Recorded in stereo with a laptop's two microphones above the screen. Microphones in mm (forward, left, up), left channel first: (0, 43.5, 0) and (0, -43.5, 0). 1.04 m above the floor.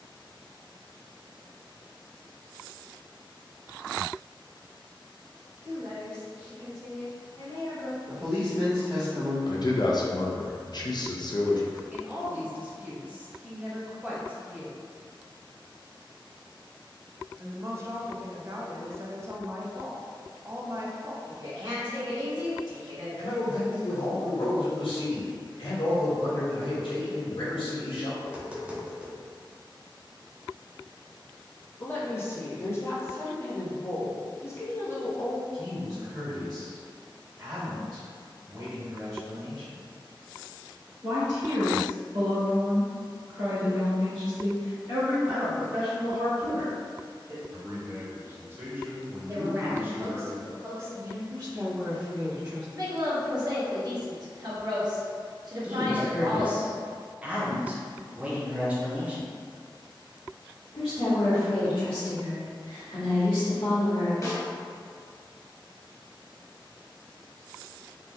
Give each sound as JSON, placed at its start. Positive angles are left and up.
{"t": 5.6, "sound": "a woman speaking", "side_deg": -45, "distance_m": 1.1}
{"t": 8.1, "sound": "a man speaking", "side_deg": -60, "distance_m": 1.5}
{"t": 9.5, "sound": "a man speaking", "side_deg": 50, "distance_m": 0.5}
{"t": 11.9, "sound": "a woman speaking", "side_deg": -20, "distance_m": 0.7}
{"t": 17.4, "sound": "a woman speaking", "side_deg": -30, "distance_m": 0.5}
{"t": 21.2, "sound": "a woman speaking", "side_deg": -55, "distance_m": 1.8}
{"t": 23.2, "sound": "a man speaking", "side_deg": 80, "distance_m": 1.3}
{"t": 28.2, "sound": "tapping", "side_deg": -15, "distance_m": 0.5}
{"t": 31.8, "sound": "a woman speaking", "side_deg": 30, "distance_m": 0.7}
{"t": 35.5, "sound": "a man speaking", "side_deg": -45, "distance_m": 2.0}
{"t": 41.0, "sound": "a woman speaking", "side_deg": -60, "distance_m": 1.9}
{"t": 45.2, "sound": "a man speaking", "side_deg": -65, "distance_m": 1.7}
{"t": 47.5, "sound": "a man speaking", "side_deg": -25, "distance_m": 0.7}
{"t": 49.3, "sound": "a woman speaking", "side_deg": -35, "distance_m": 0.6}
{"t": 51.3, "sound": "a woman speaking", "side_deg": -50, "distance_m": 1.0}
{"t": 52.8, "sound": "a woman speaking", "side_deg": -55, "distance_m": 1.3}
{"t": 55.6, "sound": "a man speaking", "side_deg": -15, "distance_m": 0.7}
{"t": 60.7, "sound": "a woman speaking", "side_deg": 80, "distance_m": 1.1}
{"t": 64.2, "sound": "a snare drum", "side_deg": 35, "distance_m": 1.0}